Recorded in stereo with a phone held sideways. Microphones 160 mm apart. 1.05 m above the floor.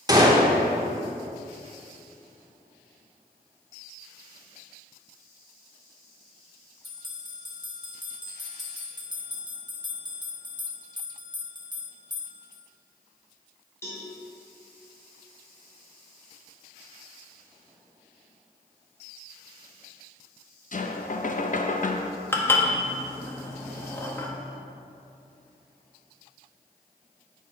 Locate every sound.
0.1 s a gunshot: 25° right (ahead or behind), 0.9 m
6.8 s a bell: 30° right (ahead or behind), 0.8 m
13.8 s a cowbell: 15° left (ahead or behind), 1.8 m
20.7 s knocking: 55° left (ahead or behind), 0.5 m
22.3 s dishes clattering: 15° left (ahead or behind), 0.8 m